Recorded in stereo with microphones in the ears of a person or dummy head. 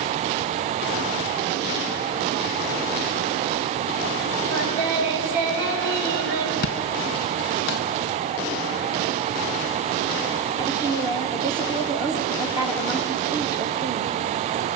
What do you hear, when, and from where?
4.5 s singing: 70° right (ahead or behind), 5 m
6.6 s an explosion: 60° left (ahead or behind), 2.5 m
10.6 s a woman speaking: 10° right (ahead or behind), 1.0 m